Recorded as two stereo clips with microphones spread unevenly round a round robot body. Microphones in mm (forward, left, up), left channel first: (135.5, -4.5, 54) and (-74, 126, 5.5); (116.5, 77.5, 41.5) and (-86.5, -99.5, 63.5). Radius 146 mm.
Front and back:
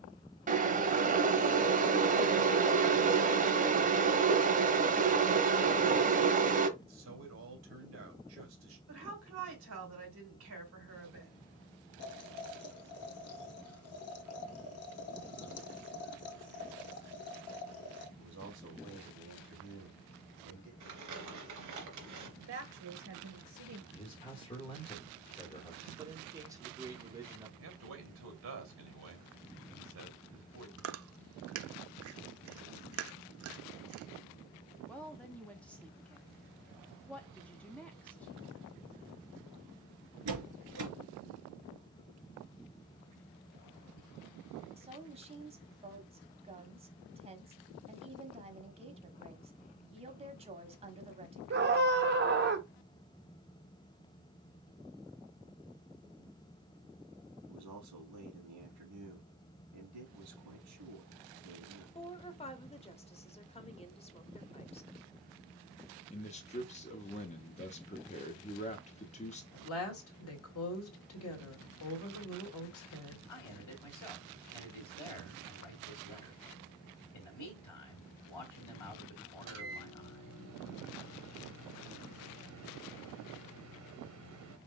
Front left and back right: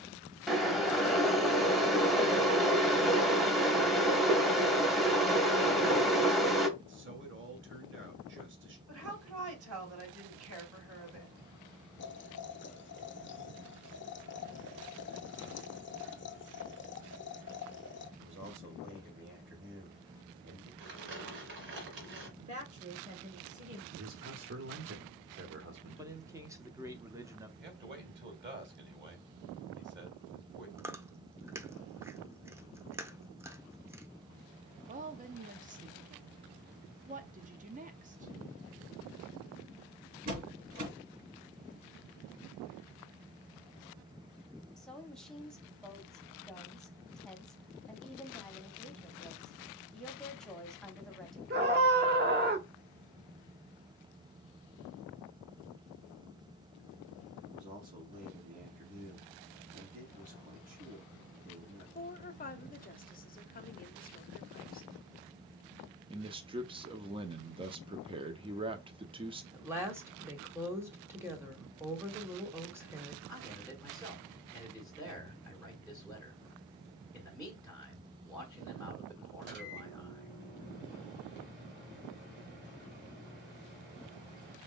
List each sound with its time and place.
0.5 s boiling: 125° left, 1.0 m
6.8 s a man speaking: 175° left, 2.5 m
8.9 s a woman speaking: 175° right, 3.5 m
12.0 s boiling: 5° right, 0.8 m
18.2 s a man speaking: straight behind, 3 m
20.8 s crumpling: 170° left, 2.5 m
22.4 s a woman speaking: 155° left, 3 m
23.9 s a man speaking: 110° right, 1.2 m
26.0 s a man speaking: 145° left, 0.7 m
27.6 s a man speaking: 170° left, 2 m
30.8 s chewing: 140° left, 0.5 m
34.9 s a woman speaking: 135° right, 0.8 m
40.3 s a door slam: 160° left, 3 m
44.8 s a woman speaking: 120° left, 1.2 m
51.5 s a scream: 170° left, 1.2 m
57.5 s a man speaking: 160° left, 3 m
62.0 s a woman speaking: 35° left, 0.9 m
66.1 s a man speaking: 85° right, 0.7 m
69.5 s a woman speaking: 55° right, 1.7 m
73.3 s a man speaking: 50° right, 1.9 m
79.4 s a microwave: 170° left, 2 m